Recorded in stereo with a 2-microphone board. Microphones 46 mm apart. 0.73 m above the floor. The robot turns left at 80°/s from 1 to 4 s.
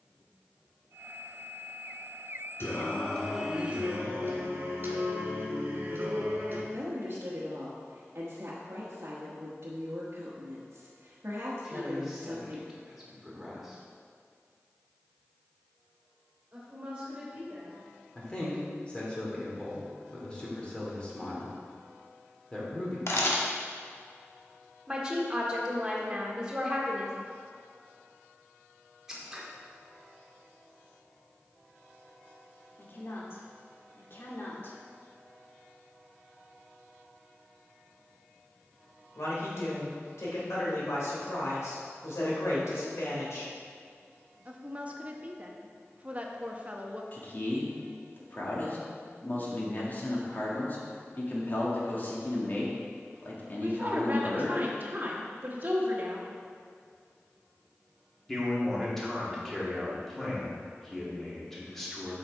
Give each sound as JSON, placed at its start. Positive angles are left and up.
{"t": 2.6, "sound": "singing", "azimuth_deg": 65, "distance_m": 1.5}
{"t": 6.7, "sound": "a woman speaking", "side_deg": -55, "distance_m": 1.1}
{"t": 11.6, "sound": "a woman speaking", "side_deg": -5, "distance_m": 2.5}
{"t": 16.5, "sound": "a woman speaking", "side_deg": -25, "distance_m": 2.5}
{"t": 18.1, "sound": "a man speaking", "side_deg": 25, "distance_m": 2.5}
{"t": 23.1, "sound": "a camera shutter", "side_deg": 65, "distance_m": 1.3}
{"t": 24.9, "sound": "a woman speaking", "side_deg": -15, "distance_m": 1.6}
{"t": 29.1, "sound": "scissors", "side_deg": -10, "distance_m": 1.4}
{"t": 32.8, "sound": "a woman speaking", "side_deg": 50, "distance_m": 1.7}
{"t": 39.1, "sound": "a man speaking", "side_deg": 75, "distance_m": 2.5}
{"t": 44.5, "sound": "a woman speaking", "side_deg": -30, "distance_m": 0.7}
{"t": 47.1, "sound": "a man speaking", "side_deg": 40, "distance_m": 1.7}
{"t": 53.6, "sound": "a woman speaking", "side_deg": -40, "distance_m": 1.3}
{"t": 58.3, "sound": "a man speaking", "side_deg": 5, "distance_m": 2.0}